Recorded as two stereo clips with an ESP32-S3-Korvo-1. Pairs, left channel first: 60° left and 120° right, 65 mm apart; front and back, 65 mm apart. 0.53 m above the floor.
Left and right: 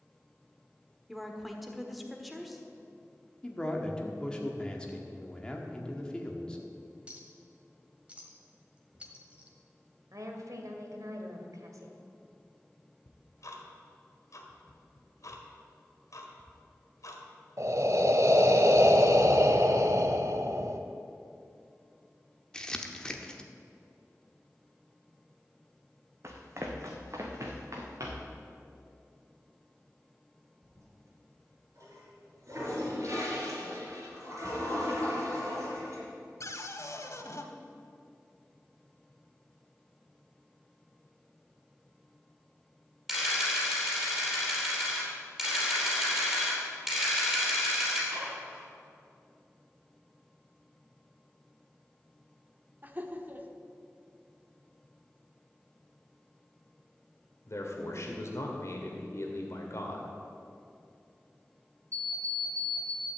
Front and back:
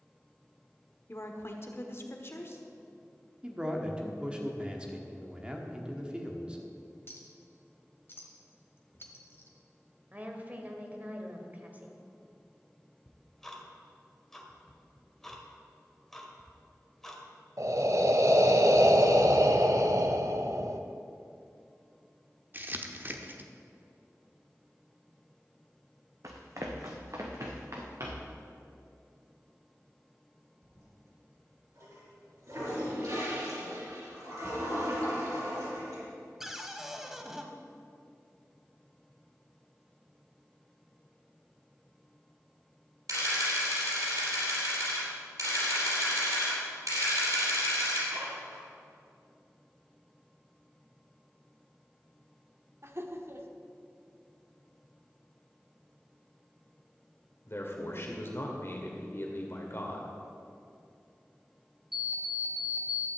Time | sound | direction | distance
1.1 | a woman speaking | 30° right | 1.3 m
3.4 | a man speaking | 125° left | 1.4 m
7.1 | a clink | 50° right | 1.6 m
10.1 | a woman speaking | 120° right | 1.7 m
13.1 | ticking | 85° left | 1.6 m
17.6 | breathing | 150° right | 0.8 m
22.5 | crumpling | 135° left | 0.8 m
26.2 | running footsteps | 155° right | 1.6 m
30.6 | a toilet flushing | 150° right | 3.5 m
36.4 | a cupboard door | 95° left | 1.0 m
43.1 | a camera shutter | 160° left | 5 m
48.1 | dishes clattering | 175° left | 4 m
52.8 | laughter | 165° right | 1.0 m
57.5 | a man speaking | 35° left | 2 m
61.9 | an alarm clock | 95° right | 2.0 m